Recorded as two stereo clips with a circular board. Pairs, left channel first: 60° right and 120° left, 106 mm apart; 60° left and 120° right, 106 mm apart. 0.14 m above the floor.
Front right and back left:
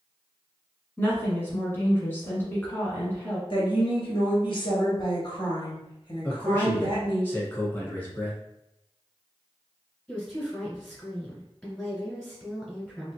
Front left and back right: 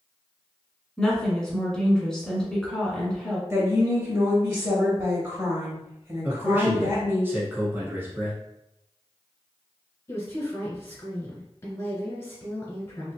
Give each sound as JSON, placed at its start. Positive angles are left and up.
{"t": 1.0, "sound": "a woman speaking", "azimuth_deg": -20, "distance_m": 1.3}
{"t": 3.5, "sound": "a woman speaking", "azimuth_deg": -75, "distance_m": 1.5}
{"t": 6.2, "sound": "a man speaking", "azimuth_deg": -95, "distance_m": 1.1}
{"t": 10.1, "sound": "a woman speaking", "azimuth_deg": 30, "distance_m": 1.8}